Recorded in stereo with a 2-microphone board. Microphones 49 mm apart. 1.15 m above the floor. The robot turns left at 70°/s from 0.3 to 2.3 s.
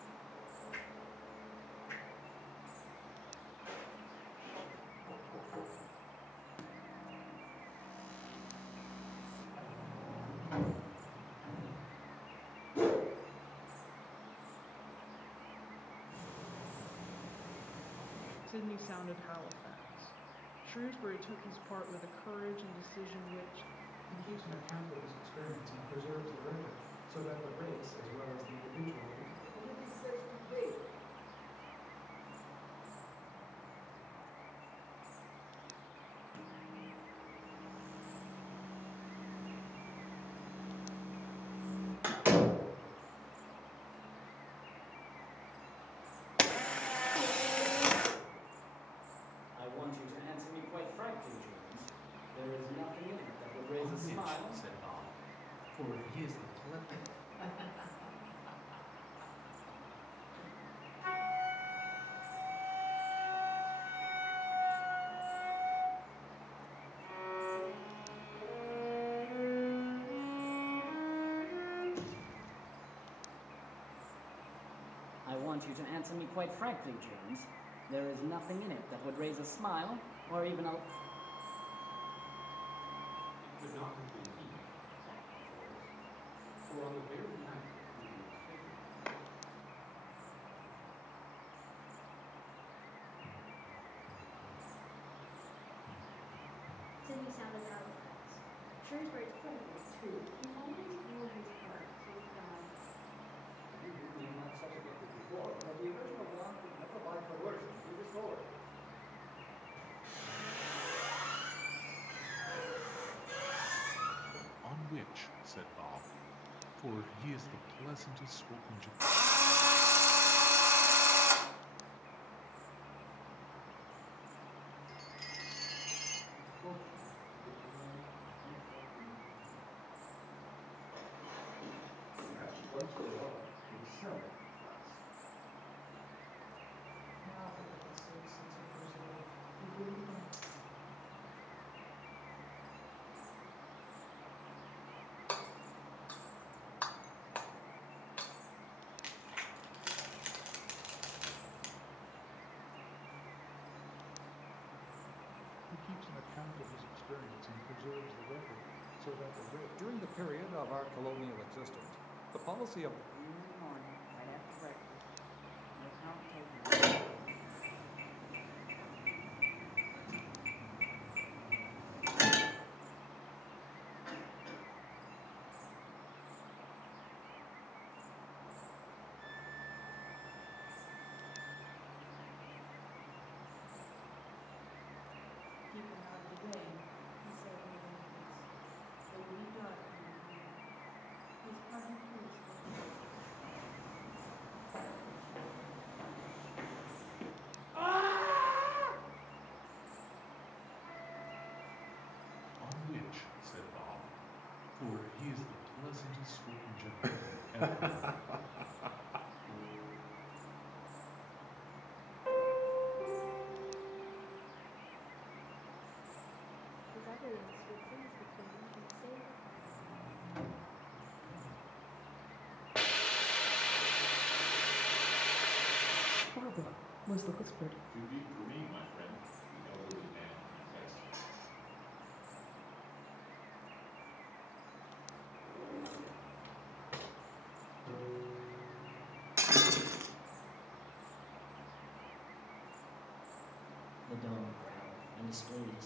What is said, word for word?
Sidney sounded Halifax. Shrewsbury took his part with a courage and decision which, he keeps an account of his experience and preserves the record, so that the race, as well as the individual... Will you be search complete? I want you to answer me quite frankly, Jones. There is nothing in it that would raise Obvious, a smile, said Bob, for he is the collector. I want you to answer me quite frankly, Jones. There is nothing in it that would raise a smile, or even a... But not with you and me, thought Montrose, for on the very night that Ruby was taken... Sidney sounded Halifax. Shrewsbury's credible, too. He always held his heart so proud. We knew we had such a gifted before, but the original one could never by coercion be restored. On which, said Bob, for he is the pleasantest spoken gentleman. Fortunately, the unknown unfriendly perhaps once for all, it is selling glass. Now, for God's sake, said Sir Percival, we believe him. He keeps an account of his experience and preserves the record, so that the rate... During the period of our colonial existence, the policy of... Three in the morning, right after breakfast. No count taken. Keep him out of the way, he said near the entrance. It will be dark when we come in. His parting kiss was... On which, said Bob, for he is the pleasantest spoken gentleman ever. His Evelyn's will please the Queen and save... Barbara was the whispered. Too deep for me, my friend, the elderly man confessed. The dog growled and displayed his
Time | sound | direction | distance
0.7 | a whoosh | 25° left (ahead or behind) | 3.5 m
3.6 | footsteps | 35° right (ahead or behind) | 3 m
5.1 | knocking | 45° left (ahead or behind) | 4.5 m
6.6 | a microwave | 25° left (ahead or behind) | 1.0 m
9.6 | a sliding door | 35° left (ahead or behind) | 4.5 m
12.8 | a whoosh | 35° left (ahead or behind) | 4.5 m
16.1 | ticking | 40° left (ahead or behind) | 1.9 m
18.5 | a woman speaking | 25° left (ahead or behind) | 0.6 m
24.1 | a man speaking | centre (ahead or behind) | 4 m
29.4 | a man speaking | 25° left (ahead or behind) | 2.5 m
36.3 | a microwave | 35° right (ahead or behind) | 1.4 m
42.0 | a door slam | 40° right (ahead or behind) | 2.5 m
46.4 | a camera shutter | 20° left (ahead or behind) | 0.8 m
49.6 | a man speaking | 30° right (ahead or behind) | 3 m
53.8 | a man speaking | centre (ahead or behind) | 1.7 m
56.9 | laughter | 30° left (ahead or behind) | 4 m
61.0 | a flute | 55° right (ahead or behind) | 1.2 m
67.0 | a violin | 45° left (ahead or behind) | 2.5 m
72.0 | a pop | 60° left (ahead or behind) | 1.0 m
75.3 | a man speaking | 50° right (ahead or behind) | 0.6 m
80.9 | a flute | 30° right (ahead or behind) | 0.6 m
83.4 | a man speaking | 10° right (ahead or behind) | 3.5 m
89.1 | a clap | 20° left (ahead or behind) | 1.3 m
93.2 | footsteps | 15° left (ahead or behind) | 4 m
97.0 | a woman speaking | 45° left (ahead or behind) | 2 m
99.4 | a woman speaking | 15° right (ahead or behind) | 3 m
103.7 | a man speaking | 15° right (ahead or behind) | 3.5 m
109.8 | a squeak | 35° left (ahead or behind) | 4.5 m
114.6 | a man speaking | centre (ahead or behind) | 0.5 m
119.0 | a drill | 55° right (ahead or behind) | 0.9 m
124.9 | a chime | 5° left (ahead or behind) | 1.1 m
126.3 | a man speaking | 45° left (ahead or behind) | 3 m
130.9 | dishes clattering | 35° right (ahead or behind) | 3 m
132.3 | a man speaking | 15° left (ahead or behind) | 3.5 m
137.2 | a woman speaking | 15° right (ahead or behind) | 3.5 m
140.3 | a dropped coin | 30° left (ahead or behind) | 4.5 m
145.3 | hammering | 30° left (ahead or behind) | 0.9 m
149.0 | a crack | 20° right (ahead or behind) | 1.5 m
155.7 | a man speaking | 10° left (ahead or behind) | 0.7 m
159.8 | a man speaking | 10° right (ahead or behind) | 0.5 m
163.1 | a man speaking | 60° left (ahead or behind) | 0.8 m
166.7 | an alarm | 65° right (ahead or behind) | 1.8 m
172.2 | a guitar | 10° right (ahead or behind) | 2 m
174.1 | a cough | 5° right (ahead or behind) | 5 m
179.2 | a violin | 25° left (ahead or behind) | 2 m
185.7 | a woman speaking | 45° left (ahead or behind) | 1.9 m
192.6 | footsteps | 50° left (ahead or behind) | 3 m
197.7 | a scream | 40° right (ahead or behind) | 1.3 m
200.8 | a flute | 35° left (ahead or behind) | 1.6 m
202.6 | a man speaking | 20° left (ahead or behind) | 1.7 m
207.0 | laughter | 55° right (ahead or behind) | 0.7 m
209.5 | a piano | centre (ahead or behind) | 3 m
212.2 | a piano | 10° left (ahead or behind) | 2.5 m
216.9 | a woman speaking | 40° left (ahead or behind) | 0.6 m
219.5 | a sliding door | 10° right (ahead or behind) | 1.1 m
222.8 | a hiss | 20° left (ahead or behind) | 1.0 m
226.3 | a woman speaking | 30° left (ahead or behind) | 0.7 m
227.9 | a man speaking | 35° left (ahead or behind) | 3.5 m
231.1 | dishes clattering | 65° right (ahead or behind) | 1.8 m
235.4 | a drawer | 45° right (ahead or behind) | 1.1 m
237.9 | a piano | centre (ahead or behind) | 3.5 m
239.4 | breaking glass | 65° right (ahead or behind) | 0.7 m
244.1 | a man speaking | centre (ahead or behind) | 1.9 m